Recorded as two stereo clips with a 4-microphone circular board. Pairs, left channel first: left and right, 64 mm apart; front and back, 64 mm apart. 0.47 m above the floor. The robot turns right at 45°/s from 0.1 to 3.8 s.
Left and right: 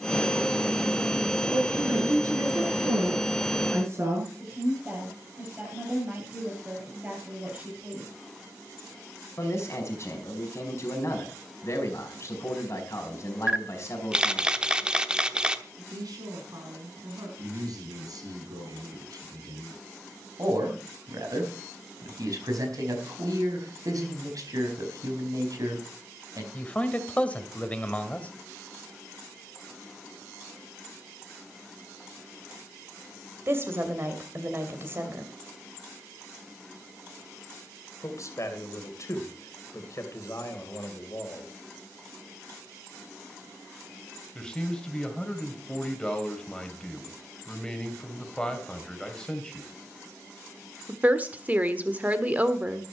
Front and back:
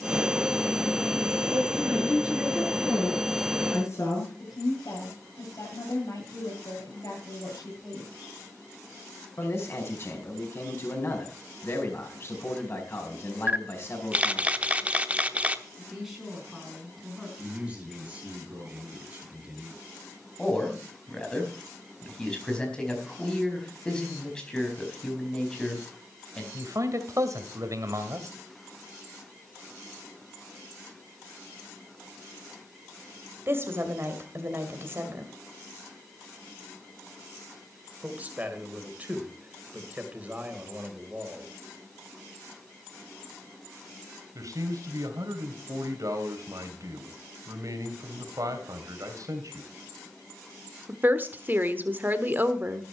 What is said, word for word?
Looking into the dark hole, I saw. The king said his stepmother might deliver exactly what she pleased. From this antechamber, we came into another, very large, supported by columns and lighted by several candles. Be sure, Polly, to hurt. Or, rather, he is presenting a queer, fizzy mixture of human nature, and you find it pleasant living among us. This was on the night of the ninth of December. Hope spat in a little too, but kept his eye on one of the walls. There seems to be one hundred forty dollars my due, remaining from the five hundred I sent you. The first series was hardly over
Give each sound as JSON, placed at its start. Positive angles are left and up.
{"t": 1.5, "sound": "a woman speaking", "azimuth_deg": -145, "distance_m": 8.5}
{"t": 4.4, "sound": "a woman speaking", "azimuth_deg": -25, "distance_m": 9.5}
{"t": 9.4, "sound": "a man speaking", "azimuth_deg": 45, "distance_m": 4.5}
{"t": 13.5, "sound": "a camera shutter", "azimuth_deg": -145, "distance_m": 0.9}
{"t": 15.8, "sound": "a woman speaking", "azimuth_deg": -90, "distance_m": 5.0}
{"t": 17.4, "sound": "a man speaking", "azimuth_deg": -110, "distance_m": 8.5}
{"t": 20.4, "sound": "a man speaking", "azimuth_deg": -75, "distance_m": 4.0}
{"t": 26.5, "sound": "a man speaking", "azimuth_deg": 155, "distance_m": 1.9}
{"t": 33.5, "sound": "a woman speaking", "azimuth_deg": -135, "distance_m": 2.5}
{"t": 38.0, "sound": "a man speaking", "azimuth_deg": 120, "distance_m": 2.5}
{"t": 44.4, "sound": "a man speaking", "azimuth_deg": 165, "distance_m": 3.0}
{"t": 50.9, "sound": "a woman speaking", "azimuth_deg": -140, "distance_m": 1.4}